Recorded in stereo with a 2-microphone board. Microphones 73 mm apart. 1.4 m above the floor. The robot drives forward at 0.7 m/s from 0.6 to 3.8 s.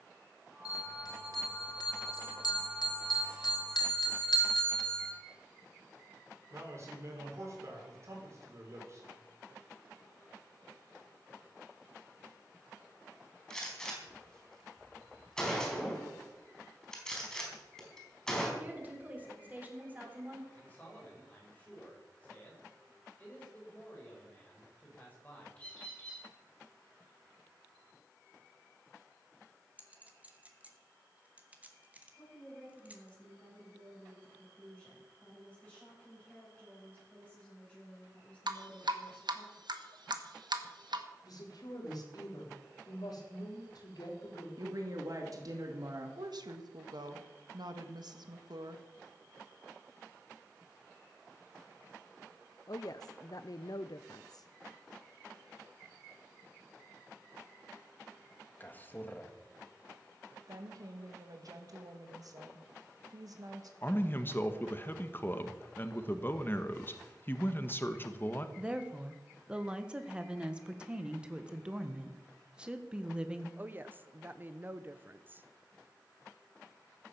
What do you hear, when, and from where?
0.7 s a bell: 55° left (ahead or behind), 3 m; by 5.1 s 80° left, 2.5 m
6.5 s a man speaking: 40° right (ahead or behind), 5.5 m
13.5 s a gunshot: 10° left (ahead or behind), 4 m
18.6 s a woman speaking: 25° right (ahead or behind), 4 m
20.5 s a man speaking: 25° left (ahead or behind), 6.5 m
25.6 s a bird: 15° left (ahead or behind), 7 m
29.8 s a clink: 20° right (ahead or behind), 1.8 m
32.1 s a woman speaking: 15° left (ahead or behind), 9 m
38.5 s dripping: 85° right, 1.4 m
41.3 s a woman speaking: 60° left (ahead or behind), 4.5 m
44.6 s a woman speaking: 55° right (ahead or behind), 2.5 m
46.2 s a woman speaking: 70° right (ahead or behind), 1.6 m
52.7 s a woman speaking: 60° left (ahead or behind), 0.5 m
58.6 s a man speaking: 25° left (ahead or behind), 1.6 m
60.5 s a woman speaking: 55° right (ahead or behind), 2 m
63.8 s a man speaking: 30° left (ahead or behind), 1.2 m
68.6 s a woman speaking: 15° right (ahead or behind), 1.4 m
73.6 s a woman speaking: 25° right (ahead or behind), 0.9 m